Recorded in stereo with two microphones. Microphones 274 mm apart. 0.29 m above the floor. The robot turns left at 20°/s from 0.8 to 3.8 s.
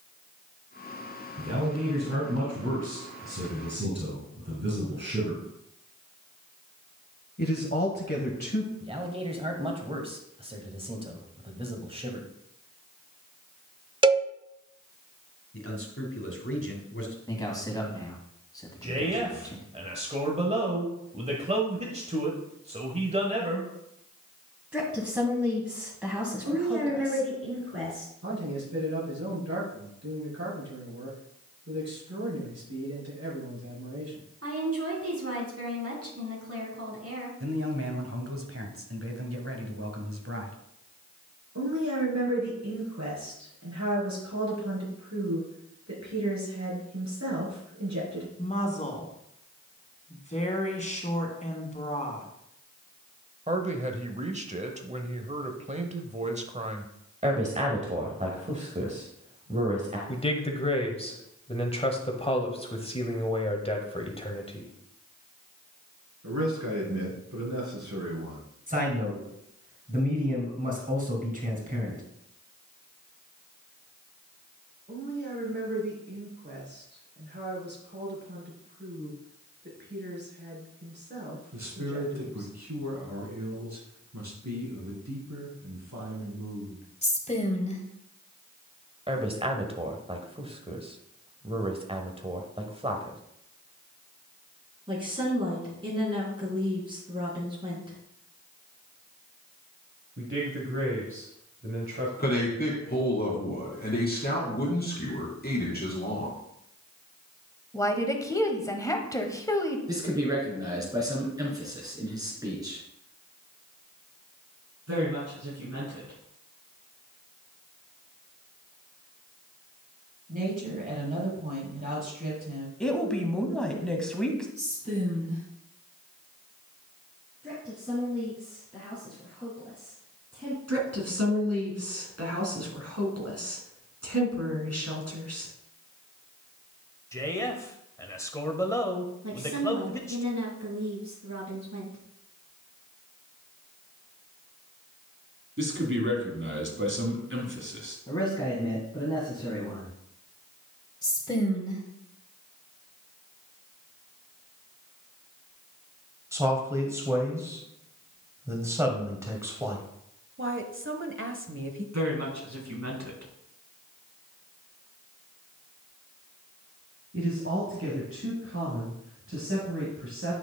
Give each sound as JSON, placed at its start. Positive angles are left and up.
{"t": 1.4, "sound": "a man speaking", "azimuth_deg": -80, "distance_m": 3.0}
{"t": 7.4, "sound": "a man speaking", "side_deg": 35, "distance_m": 1.3}
{"t": 8.8, "sound": "a man speaking", "side_deg": -20, "distance_m": 1.6}
{"t": 14.0, "sound": "a cowbell", "side_deg": -15, "distance_m": 0.5}
{"t": 15.5, "sound": "a man speaking", "side_deg": 45, "distance_m": 1.8}
{"t": 17.3, "sound": "a man speaking", "side_deg": 10, "distance_m": 2.0}
{"t": 18.8, "sound": "a man speaking", "side_deg": -20, "distance_m": 1.2}
{"t": 24.7, "sound": "a woman speaking", "side_deg": -5, "distance_m": 1.7}
{"t": 26.4, "sound": "a woman speaking", "side_deg": -55, "distance_m": 2.5}
{"t": 28.2, "sound": "a man speaking", "side_deg": -65, "distance_m": 5.0}
{"t": 34.4, "sound": "a woman speaking", "side_deg": -55, "distance_m": 3.0}
{"t": 37.4, "sound": "a man speaking", "side_deg": -45, "distance_m": 1.7}
{"t": 41.5, "sound": "a woman speaking", "side_deg": -65, "distance_m": 4.5}
{"t": 48.4, "sound": "a woman speaking", "side_deg": 25, "distance_m": 2.0}
{"t": 53.5, "sound": "a man speaking", "side_deg": -25, "distance_m": 1.0}
{"t": 57.2, "sound": "a woman speaking", "side_deg": -25, "distance_m": 1.3}
{"t": 60.1, "sound": "a man speaking", "side_deg": 20, "distance_m": 1.3}
{"t": 66.2, "sound": "a man speaking", "side_deg": -75, "distance_m": 3.5}
{"t": 68.7, "sound": "a man speaking", "side_deg": -30, "distance_m": 2.5}
{"t": 74.9, "sound": "a woman speaking", "side_deg": -35, "distance_m": 4.5}
{"t": 81.5, "sound": "a man speaking", "side_deg": -70, "distance_m": 3.0}
{"t": 87.0, "sound": "a woman speaking", "side_deg": 25, "distance_m": 1.5}
{"t": 89.1, "sound": "a woman speaking", "side_deg": -20, "distance_m": 1.1}
{"t": 94.9, "sound": "a woman speaking", "side_deg": -15, "distance_m": 3.5}
{"t": 100.2, "sound": "a man speaking", "side_deg": -45, "distance_m": 1.3}
{"t": 102.2, "sound": "a man speaking", "side_deg": 35, "distance_m": 3.0}
{"t": 107.7, "sound": "a woman speaking", "side_deg": 10, "distance_m": 1.1}
{"t": 109.9, "sound": "a man speaking", "side_deg": -10, "distance_m": 3.0}
{"t": 114.9, "sound": "a woman speaking", "side_deg": -65, "distance_m": 4.5}
{"t": 120.3, "sound": "a woman speaking", "side_deg": -30, "distance_m": 5.5}
{"t": 122.8, "sound": "a woman speaking", "side_deg": 5, "distance_m": 1.5}
{"t": 124.6, "sound": "a woman speaking", "side_deg": -25, "distance_m": 4.0}
{"t": 127.4, "sound": "a woman speaking", "side_deg": -15, "distance_m": 3.0}
{"t": 130.7, "sound": "a woman speaking", "side_deg": -60, "distance_m": 3.0}
{"t": 137.1, "sound": "a man speaking", "side_deg": 10, "distance_m": 1.1}
{"t": 139.2, "sound": "a woman speaking", "side_deg": -75, "distance_m": 5.0}
{"t": 145.6, "sound": "a man speaking", "side_deg": -45, "distance_m": 2.5}
{"t": 148.1, "sound": "a man speaking", "side_deg": 15, "distance_m": 2.5}
{"t": 151.0, "sound": "a woman speaking", "side_deg": 15, "distance_m": 1.8}
{"t": 156.3, "sound": "a man speaking", "side_deg": -10, "distance_m": 1.8}
{"t": 160.4, "sound": "a woman speaking", "side_deg": -45, "distance_m": 1.1}
{"t": 161.9, "sound": "a woman speaking", "side_deg": -65, "distance_m": 3.0}
{"t": 167.1, "sound": "a man speaking", "side_deg": -45, "distance_m": 1.7}